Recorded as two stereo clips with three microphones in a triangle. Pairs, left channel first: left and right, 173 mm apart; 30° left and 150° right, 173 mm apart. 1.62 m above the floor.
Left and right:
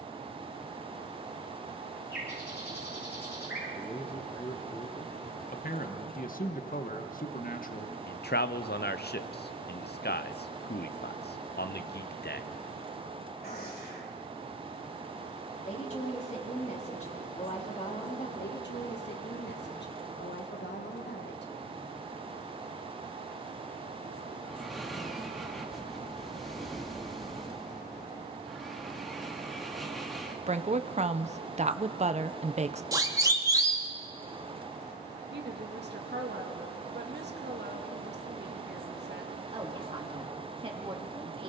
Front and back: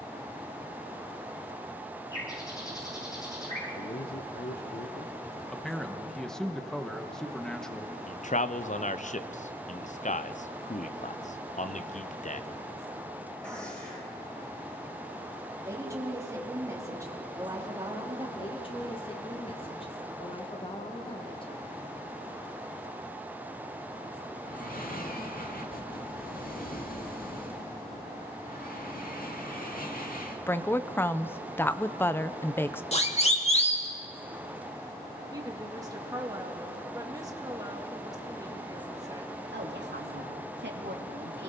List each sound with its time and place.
2.1 s a bird: 100° left, 8.5 m
3.8 s a man speaking: 35° left, 1.0 m
5.5 s a man speaking: 115° left, 1.0 m
8.1 s a man speaking: 75° left, 0.8 m
13.4 s a gunshot: 115° left, 5.5 m
15.6 s a woman speaking: 140° left, 3 m
18.4 s a woman speaking: 90° left, 2 m
24.4 s breathing: straight ahead, 2 m
30.5 s a woman speaking: 45° right, 0.7 m
32.9 s a siren: 20° right, 2 m
35.3 s a woman speaking: 80° right, 2.5 m
39.5 s a woman speaking: 150° right, 2.5 m